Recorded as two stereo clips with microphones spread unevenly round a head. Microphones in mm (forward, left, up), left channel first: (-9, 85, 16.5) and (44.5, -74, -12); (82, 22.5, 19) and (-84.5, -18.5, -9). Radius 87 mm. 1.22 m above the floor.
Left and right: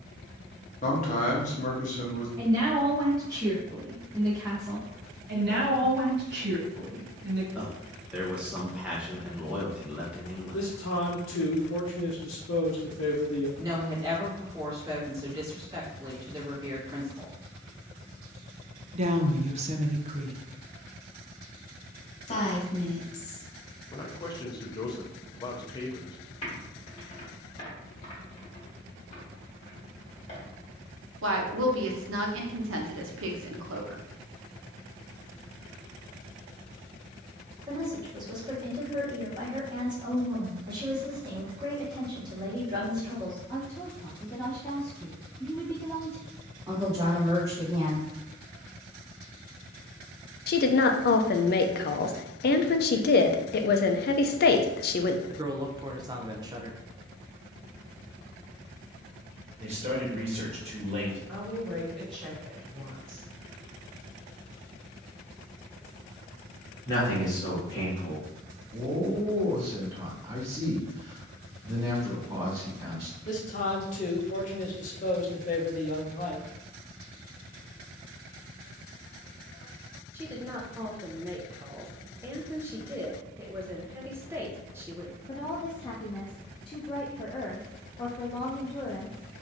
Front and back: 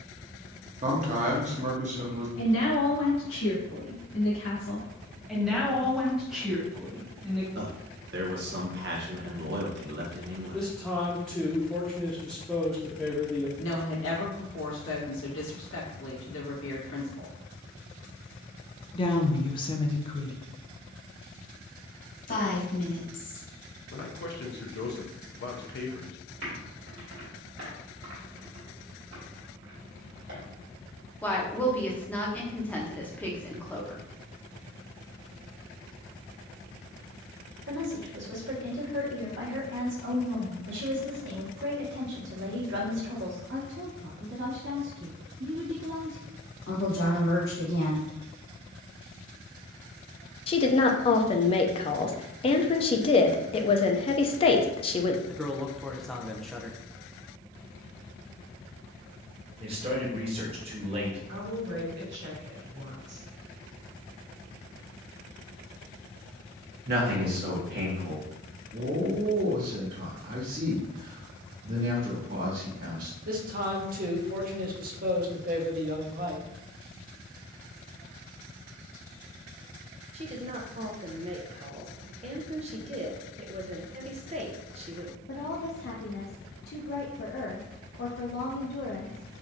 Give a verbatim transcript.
Sometimes Murchison would. And now all went cheerfully in the castle. And now all went cheerfully in the. Uh, there was some passion and loyalty left in England. This time, too, fortune is disposed to favor the. No one had ever before spoken so disrespectfully to the revered principal. Down the Yosemite Creek. Five minutes. When I questioned Sir Joseph about his papers, why, we'll be as snug and contented as pigs in clover. The message was whispered into her ear by her aunt's own woman as she was listening with great attention to Lady Drummond's troubles. I've told Father that I should ask you, and you would be delighted. Uncle John emerged again. She did not often make calls, and when she did, it was in heavy state that she went. The girl looked toward his arm and shuddered. They started research too late. I will write a check at once. Nothing is so painful. Oh, said Tom, I see. Then after a pause, he asked. This time, too, fortune is disposed in favor of the young wife. She did not often make calls, and when she did, it was in heavy state she would. But all this happiness, too bright for earth, or for long endurance,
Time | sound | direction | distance
0.8 | a man speaking | 160° left | 1.1 m
2.4 | a woman speaking | straight ahead | 1.1 m
5.3 | a woman speaking | 85° right | 1.3 m
7.5 | a man speaking | 155° right | 1.1 m
10.5 | a man speaking | 110° left | 0.7 m
13.6 | a woman speaking | 5° right | 1.8 m
18.9 | a woman speaking | 50° right | 0.6 m
22.3 | a woman speaking | 60° left | 1.3 m
23.9 | a man speaking | 40° left | 0.6 m
26.4 | typing on a keyboard | 160° left | 1.7 m
31.2 | a woman speaking | 70° right | 0.9 m
37.7 | a woman speaking | 140° right | 1.6 m
43.5 | a woman speaking | 170° right | 1.8 m
46.7 | a woman speaking | 10° right | 1.3 m
50.5 | a woman speaking | 75° left | 0.5 m
55.3 | a man speaking | 90° right | 0.5 m
59.6 | a man speaking | 120° right | 1.3 m
61.3 | a woman speaking | 160° right | 1.7 m
66.9 | a man speaking | straight behind | 1.2 m
68.7 | a man speaking | 145° right | 2 m
73.2 | a man speaking | 160° left | 0.8 m
80.1 | a woman speaking | 135° right | 0.7 m
85.3 | a woman speaking | 45° left | 0.5 m